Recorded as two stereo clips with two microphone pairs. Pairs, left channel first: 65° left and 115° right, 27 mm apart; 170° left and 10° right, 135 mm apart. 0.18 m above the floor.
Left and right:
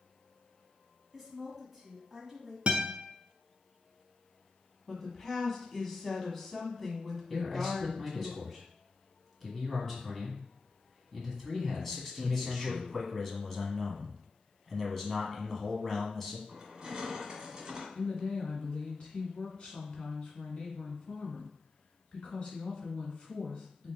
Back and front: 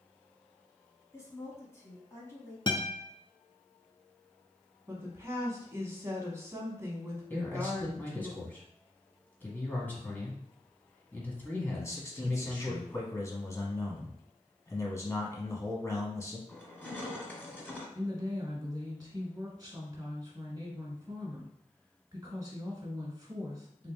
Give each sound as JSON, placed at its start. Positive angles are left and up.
{"t": 1.1, "sound": "a woman speaking", "azimuth_deg": 170, "distance_m": 1.4}
{"t": 2.7, "sound": "a guitar", "azimuth_deg": -150, "distance_m": 0.6}
{"t": 4.9, "sound": "a woman speaking", "azimuth_deg": 0, "distance_m": 1.1}
{"t": 7.3, "sound": "a man speaking", "azimuth_deg": 120, "distance_m": 1.4}
{"t": 11.7, "sound": "a man speaking", "azimuth_deg": 135, "distance_m": 1.1}
{"t": 16.5, "sound": "crushing", "azimuth_deg": -125, "distance_m": 1.2}
{"t": 17.9, "sound": "a woman speaking", "azimuth_deg": 40, "distance_m": 1.7}